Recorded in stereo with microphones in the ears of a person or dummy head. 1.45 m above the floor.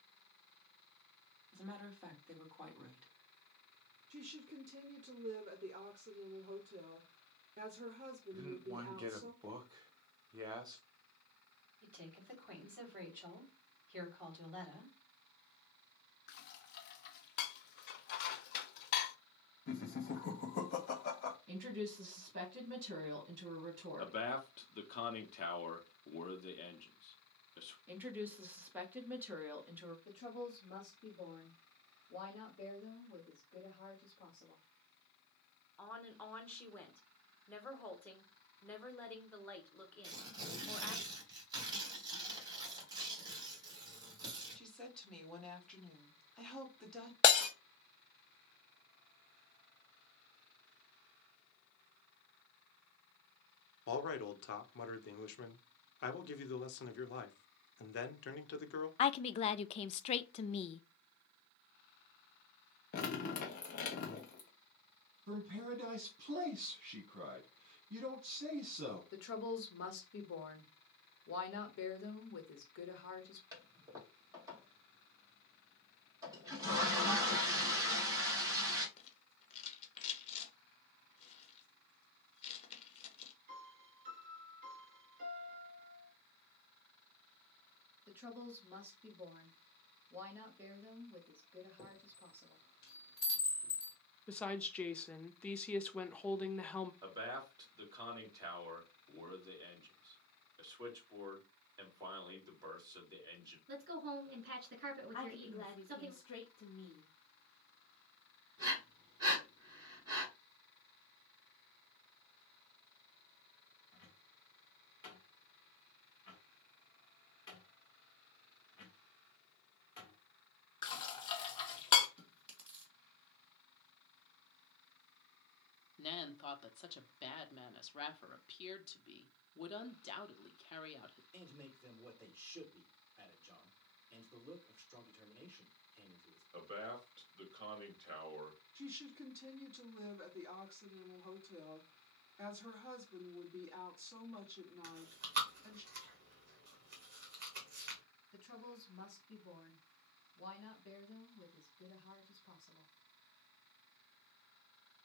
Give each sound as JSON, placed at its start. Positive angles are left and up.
{"t": 1.5, "sound": "a woman speaking", "side_deg": -5, "distance_m": 1.9}
{"t": 4.1, "sound": "a woman speaking", "side_deg": -35, "distance_m": 0.7}
{"t": 8.3, "sound": "a man speaking", "side_deg": -25, "distance_m": 0.9}
{"t": 11.8, "sound": "a woman speaking", "side_deg": -5, "distance_m": 3.0}
{"t": 16.3, "sound": "dishes clattering", "side_deg": 55, "distance_m": 0.6}
{"t": 19.7, "sound": "laughter", "side_deg": 40, "distance_m": 1.0}
{"t": 21.5, "sound": "a woman speaking", "side_deg": -45, "distance_m": 1.6}
{"t": 24.0, "sound": "a man speaking", "side_deg": 50, "distance_m": 0.8}
{"t": 27.9, "sound": "a woman speaking", "side_deg": -10, "distance_m": 1.1}
{"t": 30.1, "sound": "a woman speaking", "side_deg": 30, "distance_m": 1.5}
{"t": 35.8, "sound": "a woman speaking", "side_deg": 5, "distance_m": 1.2}
{"t": 40.0, "sound": "tearing paper", "side_deg": -20, "distance_m": 1.9}
{"t": 44.5, "sound": "a woman speaking", "side_deg": 5, "distance_m": 1.4}
{"t": 47.2, "sound": "breaking glass", "side_deg": 30, "distance_m": 0.9}
{"t": 53.9, "sound": "a man speaking", "side_deg": 65, "distance_m": 0.9}
{"t": 59.0, "sound": "a woman speaking", "side_deg": 45, "distance_m": 0.5}
{"t": 62.9, "sound": "dripping", "side_deg": 40, "distance_m": 0.9}
{"t": 65.3, "sound": "a man speaking", "side_deg": -50, "distance_m": 1.4}
{"t": 69.1, "sound": "a woman speaking", "side_deg": 60, "distance_m": 1.4}
{"t": 73.5, "sound": "a toilet flushing", "side_deg": -15, "distance_m": 2.0}
{"t": 79.0, "sound": "a rattle", "side_deg": 40, "distance_m": 1.1}
{"t": 83.5, "sound": "a piano", "side_deg": -45, "distance_m": 1.9}
{"t": 88.1, "sound": "a woman speaking", "side_deg": -10, "distance_m": 1.2}
{"t": 91.8, "sound": "a chime", "side_deg": 20, "distance_m": 2.0}
{"t": 94.3, "sound": "a woman speaking", "side_deg": 15, "distance_m": 0.6}
{"t": 97.0, "sound": "a man speaking", "side_deg": -20, "distance_m": 2.5}
{"t": 103.7, "sound": "a woman speaking", "side_deg": -45, "distance_m": 1.9}
{"t": 105.1, "sound": "a woman speaking", "side_deg": 25, "distance_m": 1.3}
{"t": 108.6, "sound": "breathing", "side_deg": -20, "distance_m": 2.5}
{"t": 113.9, "sound": "a cupboard door", "side_deg": 20, "distance_m": 1.6}
{"t": 120.8, "sound": "dishes clattering", "side_deg": 30, "distance_m": 0.6}
{"t": 122.2, "sound": "chewing", "side_deg": -5, "distance_m": 3.0}
{"t": 126.0, "sound": "a woman speaking", "side_deg": 35, "distance_m": 0.9}
{"t": 131.3, "sound": "a man speaking", "side_deg": -10, "distance_m": 2.5}
{"t": 136.5, "sound": "a man speaking", "side_deg": -25, "distance_m": 2.5}
{"t": 138.8, "sound": "a woman speaking", "side_deg": -10, "distance_m": 1.8}
{"t": 144.8, "sound": "chewing", "side_deg": -45, "distance_m": 0.7}
{"t": 148.3, "sound": "a woman speaking", "side_deg": 60, "distance_m": 1.6}